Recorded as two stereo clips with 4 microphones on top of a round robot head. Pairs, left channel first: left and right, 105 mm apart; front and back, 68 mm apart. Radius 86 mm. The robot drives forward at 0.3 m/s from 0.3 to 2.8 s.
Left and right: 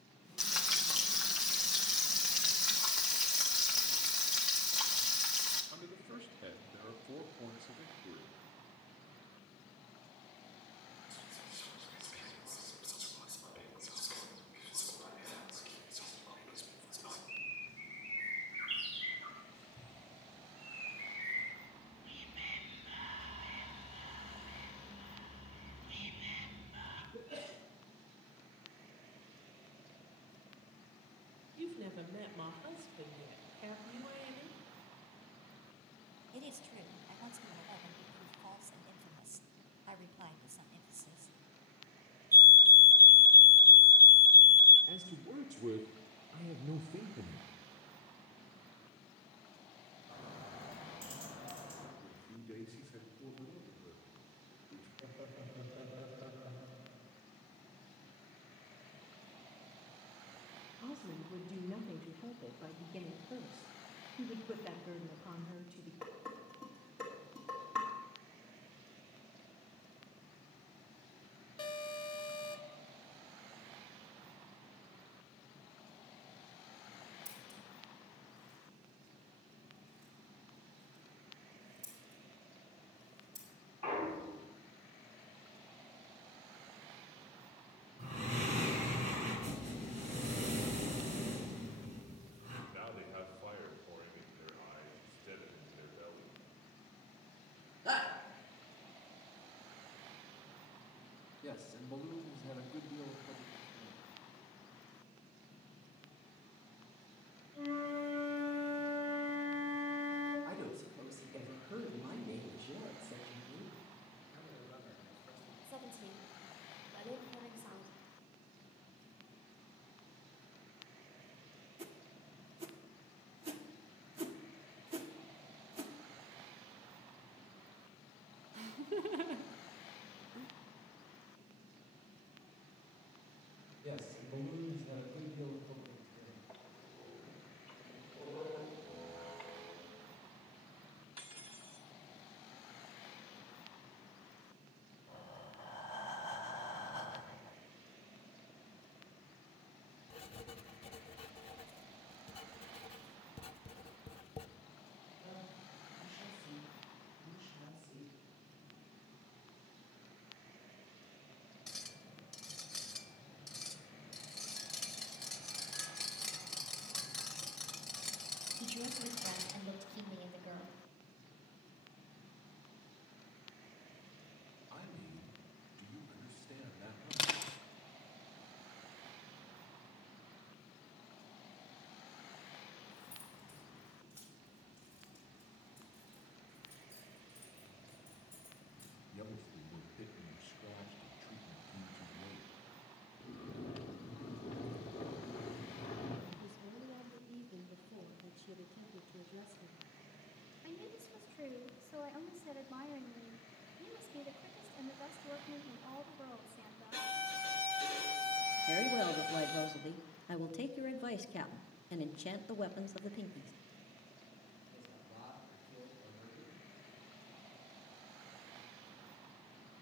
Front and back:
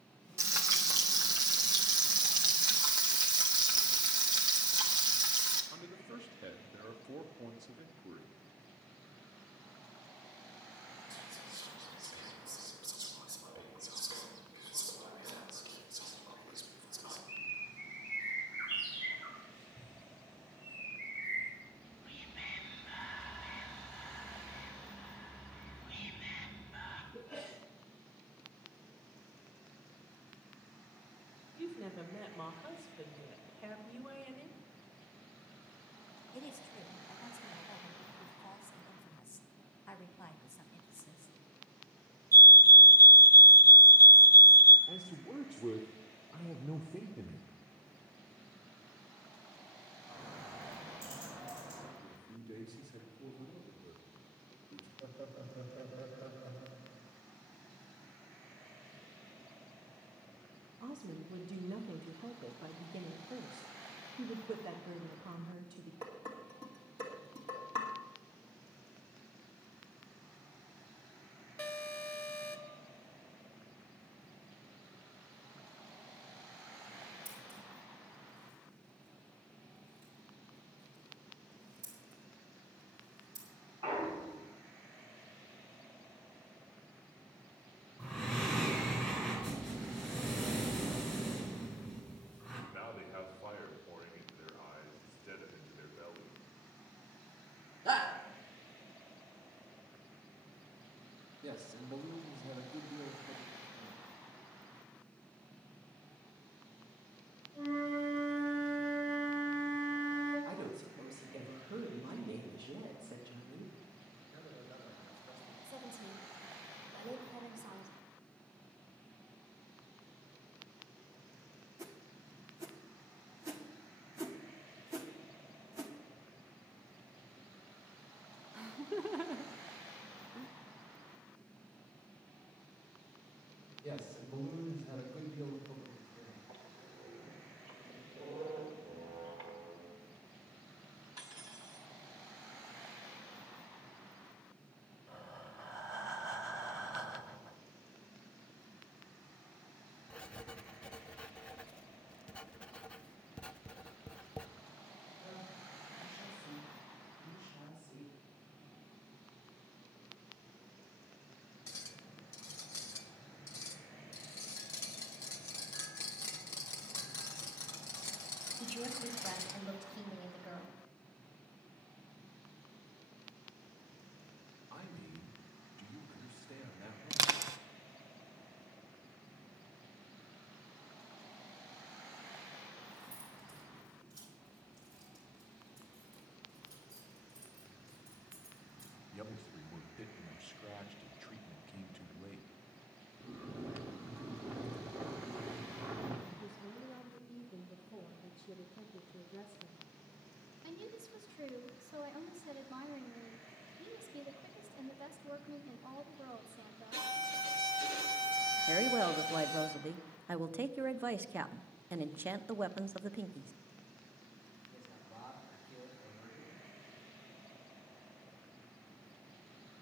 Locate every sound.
0.4 s frying: 175° right, 0.5 m; by 5.6 s straight behind, 1.1 m
5.7 s a man speaking: 140° right, 0.8 m
11.1 s whispering: 175° left, 4.5 m
17.3 s a bird: 115° right, 6 m
21.6 s whispering: 95° right, 2.5 m
27.1 s a sneeze: 85° right, 2 m
31.6 s a woman speaking: 100° right, 1.3 m
36.3 s a woman speaking: 65° right, 0.8 m
42.3 s a fire alarm: 150° right, 1.1 m
44.9 s a man speaking: 100° right, 0.6 m
50.1 s a bird: 130° right, 6 m
52.0 s a man speaking: 170° left, 2 m
55.0 s laughter: 135° right, 1.5 m
60.8 s a woman speaking: 175° right, 0.8 m
66.0 s dishes clattering: straight behind, 2.5 m
71.6 s an alarm: 65° left, 1.5 m
77.2 s scissors: 155° right, 3 m
83.8 s a clunk: 135° right, 1.6 m
88.0 s breathing: 100° right, 5.5 m
92.7 s a man speaking: 120° right, 2.5 m
97.8 s a shout: 150° right, 2.5 m
101.4 s a man speaking: 165° left, 1.9 m
107.5 s a flute: 125° right, 6 m
110.5 s a woman speaking: 150° right, 1.7 m
114.3 s a man speaking: straight behind, 4.5 m
115.6 s a woman speaking: 165° right, 1.8 m
121.8 s a whoosh: 130° right, 1.1 m
128.5 s laughter: 105° right, 0.6 m
133.8 s a man speaking: 125° right, 5.5 m
136.5 s a squeak: 175° left, 1.9 m
141.2 s cutlery clinking: 135° right, 0.9 m
145.1 s breathing: 100° left, 1.7 m
150.1 s writing: 75° left, 0.5 m
155.2 s a woman speaking: 150° right, 7 m
161.7 s a clink: 10° left, 0.6 m
168.6 s a woman speaking: 100° right, 2 m
174.7 s a man speaking: 145° right, 2 m
177.1 s crushing: 145° left, 0.6 m
182.9 s keys jangling: 165° right, 7.5 m
189.1 s a man speaking: 100° left, 1.2 m
193.2 s snoring: 125° left, 1.2 m
196.3 s a woman speaking: 75° right, 1.4 m
200.6 s a woman speaking: 160° right, 0.9 m
206.9 s a violin: 165° right, 4 m
208.7 s a woman speaking: 120° left, 0.6 m
214.7 s a man speaking: 115° right, 4 m